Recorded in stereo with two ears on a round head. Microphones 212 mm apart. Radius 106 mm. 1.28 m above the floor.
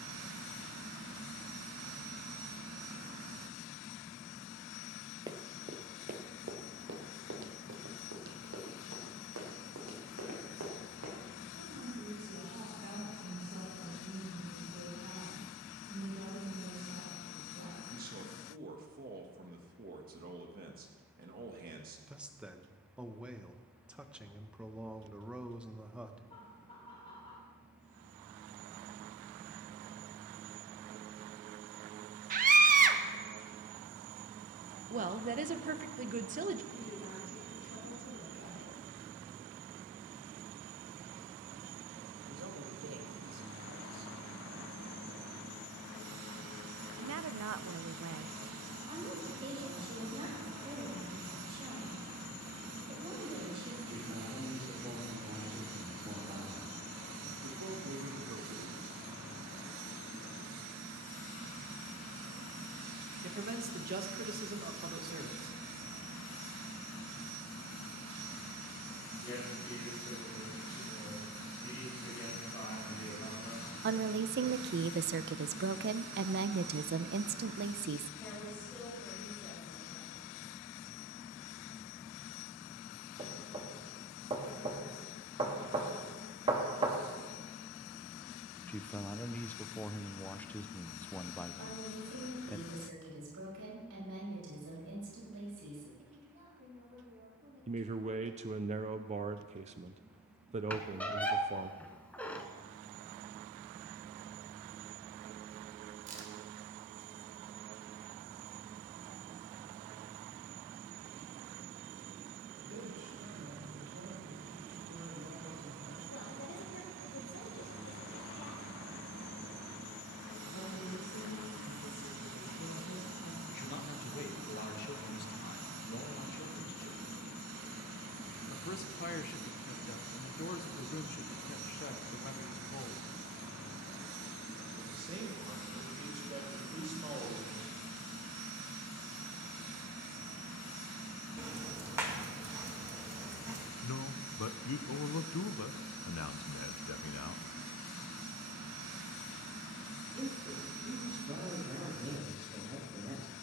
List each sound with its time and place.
5.3 s running footsteps: 20° right (ahead or behind), 1.4 m; by 11.3 s 75° right (ahead or behind), 4.5 m
11.5 s a woman speaking: 45° right (ahead or behind), 7.5 m
17.9 s a man speaking: 40° right (ahead or behind), 1.6 m
22.1 s a man speaking: 5° right (ahead or behind), 1.0 m
26.3 s laughter: 25° left (ahead or behind), 6 m
32.3 s a scream: 35° right (ahead or behind), 1.2 m
34.9 s a woman speaking: 35° right (ahead or behind), 0.8 m
36.7 s a woman speaking: 65° left (ahead or behind), 6.5 m
42.3 s a man speaking: 70° right (ahead or behind), 1.8 m
47.0 s a woman speaking: 70° right (ahead or behind), 0.6 m
48.9 s a woman speaking: 25° right (ahead or behind), 6.5 m
53.9 s a man speaking: 30° right (ahead or behind), 3.5 m
57.4 s a man speaking: 80° right, 1.8 m
63.2 s a man speaking: 45° right (ahead or behind), 1.6 m
69.2 s a man speaking: 25° left (ahead or behind), 7.5 m
73.8 s a woman speaking: 50° right (ahead or behind), 0.5 m
78.2 s a woman speaking: 5° left (ahead or behind), 8 m
83.2 s knocking: 25° right (ahead or behind), 1.8 m
88.7 s a man speaking: 5° left (ahead or behind), 0.6 m
91.6 s a woman speaking: 65° right (ahead or behind), 6.5 m
96.0 s a woman speaking: 35° right (ahead or behind), 7 m
97.7 s a man speaking: 30° right (ahead or behind), 0.6 m
100.7 s a squeak: 5° left (ahead or behind), 1.2 m
106.1 s a crack: 35° right (ahead or behind), 2.5 m
112.6 s a man speaking: 55° right (ahead or behind), 8.5 m
116.1 s a woman speaking: 80° left, 4 m
120.5 s a woman speaking: 80° left, 3.5 m
123.5 s a man speaking: 45° left (ahead or behind), 1.8 m
128.5 s a man speaking: 45° left (ahead or behind), 0.9 m
134.8 s a man speaking: 25° right (ahead or behind), 4 m
141.4 s ticking: 15° right (ahead or behind), 2 m
143.8 s a man speaking: 85° left, 0.5 m
150.2 s a man speaking: 25° right (ahead or behind), 2 m